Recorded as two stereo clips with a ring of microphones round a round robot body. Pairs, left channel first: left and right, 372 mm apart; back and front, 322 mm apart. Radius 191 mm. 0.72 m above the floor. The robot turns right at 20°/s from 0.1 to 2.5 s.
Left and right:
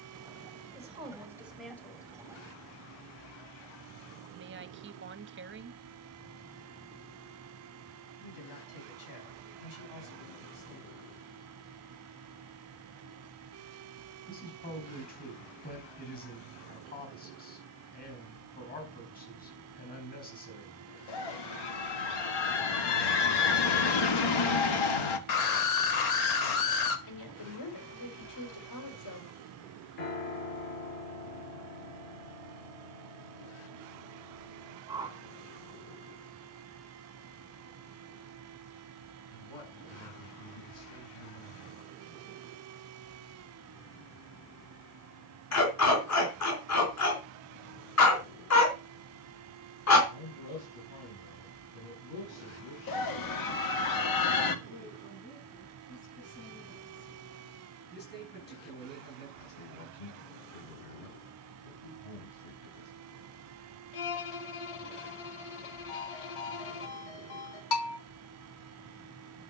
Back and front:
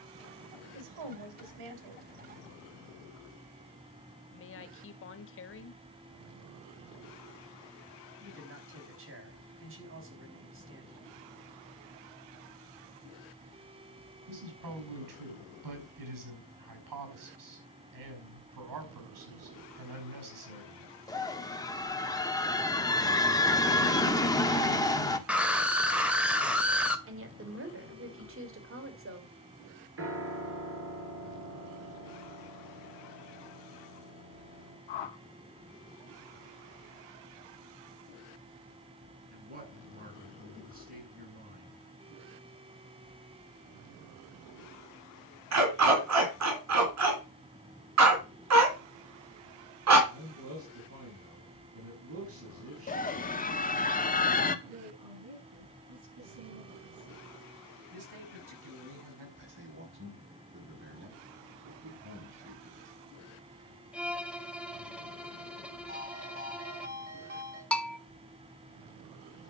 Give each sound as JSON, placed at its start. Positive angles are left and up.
{"t": 0.7, "sound": "a woman speaking", "azimuth_deg": -15, "distance_m": 2.5}
{"t": 4.3, "sound": "a woman speaking", "azimuth_deg": -140, "distance_m": 1.1}
{"t": 8.2, "sound": "a man speaking", "azimuth_deg": 50, "distance_m": 5.5}
{"t": 14.3, "sound": "a man speaking", "azimuth_deg": 20, "distance_m": 5.0}
{"t": 21.1, "sound": "a scream", "azimuth_deg": 100, "distance_m": 2.0}
{"t": 25.3, "sound": "a scream", "azimuth_deg": 85, "distance_m": 3.0}
{"t": 27.1, "sound": "a woman speaking", "azimuth_deg": 50, "distance_m": 3.0}
{"t": 30.0, "sound": "a piano", "azimuth_deg": 50, "distance_m": 5.5}
{"t": 34.9, "sound": "a whoosh", "azimuth_deg": -170, "distance_m": 1.3}
{"t": 39.3, "sound": "a man speaking", "azimuth_deg": 65, "distance_m": 7.0}
{"t": 45.5, "sound": "a dog barking", "azimuth_deg": 40, "distance_m": 4.5}
{"t": 50.1, "sound": "a man speaking", "azimuth_deg": 50, "distance_m": 5.5}
{"t": 52.9, "sound": "a scream", "azimuth_deg": 115, "distance_m": 2.0}
{"t": 54.6, "sound": "a woman speaking", "azimuth_deg": 20, "distance_m": 8.5}
{"t": 57.9, "sound": "a man speaking", "azimuth_deg": 25, "distance_m": 7.0}
{"t": 59.4, "sound": "a man speaking", "azimuth_deg": 55, "distance_m": 7.0}
{"t": 63.9, "sound": "a violin", "azimuth_deg": 85, "distance_m": 1.1}
{"t": 65.9, "sound": "a ringtone", "azimuth_deg": 60, "distance_m": 5.5}
{"t": 67.7, "sound": "a bell", "azimuth_deg": 95, "distance_m": 1.1}